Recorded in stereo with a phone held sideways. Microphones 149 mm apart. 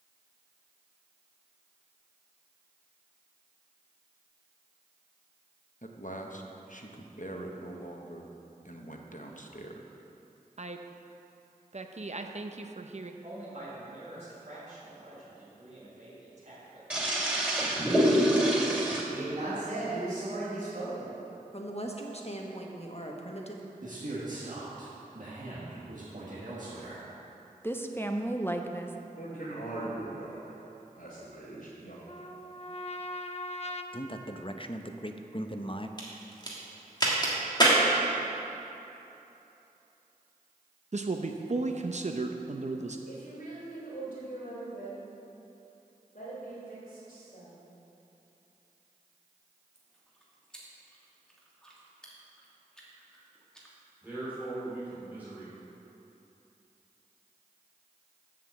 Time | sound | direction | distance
5.8 | a man speaking | 60° left (ahead or behind) | 0.9 m
10.6 | a woman speaking | 50° right (ahead or behind) | 0.6 m
13.2 | a man speaking | 55° right (ahead or behind) | 4 m
16.9 | a toilet flushing | 10° right (ahead or behind) | 2 m
19.1 | a man speaking | 60° right (ahead or behind) | 3 m
21.5 | a woman speaking | 45° left (ahead or behind) | 1.1 m
23.8 | a man speaking | 60° right (ahead or behind) | 1.6 m
27.6 | a woman speaking | 15° left (ahead or behind) | 0.5 m
29.2 | a man speaking | 75° left (ahead or behind) | 2.0 m
32.1 | a trumpet | 45° left (ahead or behind) | 0.6 m
33.9 | a man speaking | 35° left (ahead or behind) | 0.6 m
36.0 | a crack | 30° left (ahead or behind) | 1.7 m
40.9 | a man speaking | 50° right (ahead or behind) | 0.5 m
43.1 | a woman speaking | 60° left (ahead or behind) | 3 m
49.8 | chewing | 5° left (ahead or behind) | 1.7 m
54.0 | a man speaking | 10° right (ahead or behind) | 3 m